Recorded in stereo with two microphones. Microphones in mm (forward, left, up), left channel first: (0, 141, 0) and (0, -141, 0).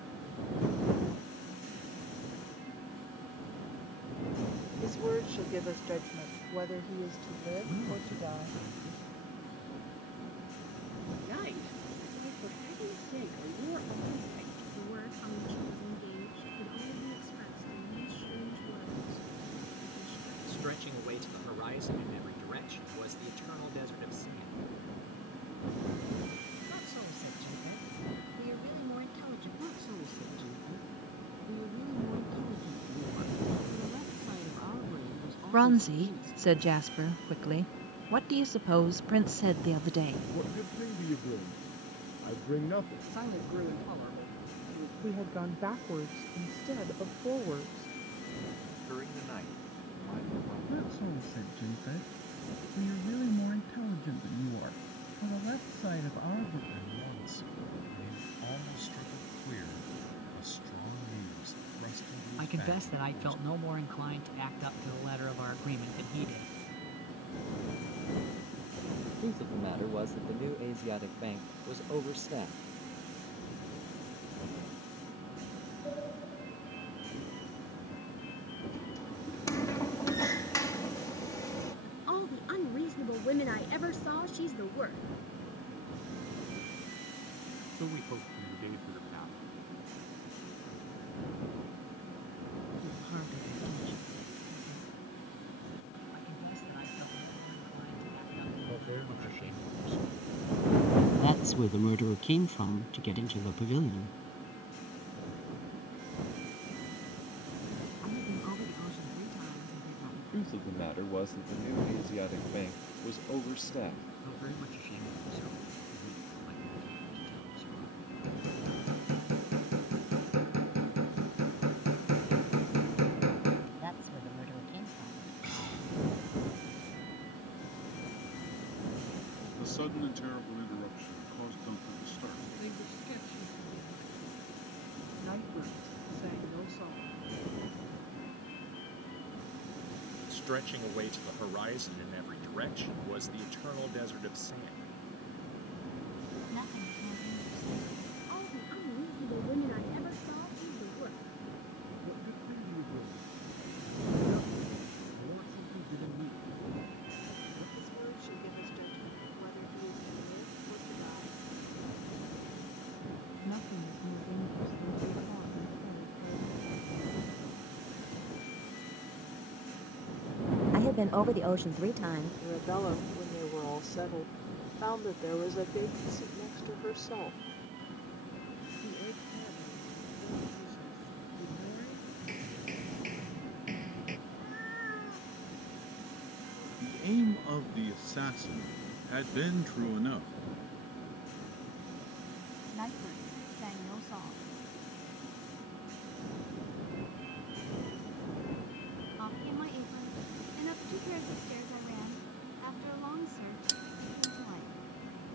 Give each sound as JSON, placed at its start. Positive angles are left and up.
{"t": 4.8, "sound": "a woman speaking", "side_deg": 0}
{"t": 7.7, "sound": "a man speaking", "side_deg": -45}
{"t": 11.2, "sound": "a woman speaking", "side_deg": -35}
{"t": 14.8, "sound": "a woman speaking", "side_deg": 45}
{"t": 20.5, "sound": "a man speaking", "side_deg": -70}
{"t": 26.7, "sound": "a woman speaking", "side_deg": -80}
{"t": 29.6, "sound": "a woman speaking", "side_deg": -15}
{"t": 35.5, "sound": "a woman speaking", "side_deg": -55}
{"t": 40.3, "sound": "a man speaking", "side_deg": 45}
{"t": 43.1, "sound": "a man speaking", "side_deg": -75}
{"t": 45.0, "sound": "a woman speaking", "side_deg": -10}
{"t": 48.9, "sound": "a man speaking", "side_deg": 5}
{"t": 50.7, "sound": "a woman speaking", "side_deg": 40}
{"t": 56.7, "sound": "a man speaking", "side_deg": 40}
{"t": 62.4, "sound": "a man speaking", "side_deg": -65}
{"t": 69.2, "sound": "a man speaking", "side_deg": -20}
{"t": 75.8, "sound": "a sliding door", "side_deg": 10}
{"t": 81.8, "sound": "a woman speaking", "side_deg": 45}
{"t": 87.8, "sound": "a man speaking", "side_deg": -60}
{"t": 92.8, "sound": "a woman speaking", "side_deg": -40}
{"t": 96.1, "sound": "a man speaking", "side_deg": 60}
{"t": 98.7, "sound": "a man speaking", "side_deg": -20}
{"t": 101.2, "sound": "a woman speaking", "side_deg": 20}
{"t": 108.0, "sound": "a woman speaking", "side_deg": -70}
{"t": 110.3, "sound": "a man speaking", "side_deg": 25}
{"t": 114.2, "sound": "a man speaking", "side_deg": 60}
{"t": 118.2, "sound": "hammering", "side_deg": -65}
{"t": 123.8, "sound": "a woman speaking", "side_deg": -5}
{"t": 125.4, "sound": "an explosion", "side_deg": -90}
{"t": 129.6, "sound": "a man speaking", "side_deg": 50}
{"t": 132.6, "sound": "a man speaking", "side_deg": 60}
{"t": 135.2, "sound": "a woman speaking", "side_deg": -55}
{"t": 140.3, "sound": "a man speaking", "side_deg": -50}
{"t": 146.5, "sound": "a woman speaking", "side_deg": 90}
{"t": 148.1, "sound": "a woman speaking", "side_deg": 45}
{"t": 152.0, "sound": "a man speaking", "side_deg": -65}
{"t": 157.8, "sound": "a woman speaking", "side_deg": 75}
{"t": 163.4, "sound": "a woman speaking", "side_deg": 70}
{"t": 170.7, "sound": "a woman speaking", "side_deg": -10}
{"t": 172.4, "sound": "a woman speaking", "side_deg": 10}
{"t": 178.8, "sound": "a woman speaking", "side_deg": 45}
{"t": 182.2, "sound": "hammering", "side_deg": -25}
{"t": 184.3, "sound": "a cat meowing", "side_deg": 40}
{"t": 186.8, "sound": "a man speaking", "side_deg": -45}
{"t": 192.7, "sound": "a woman speaking", "side_deg": -5}
{"t": 199.2, "sound": "a woman speaking", "side_deg": -80}
{"t": 203.7, "sound": "a bell", "side_deg": -50}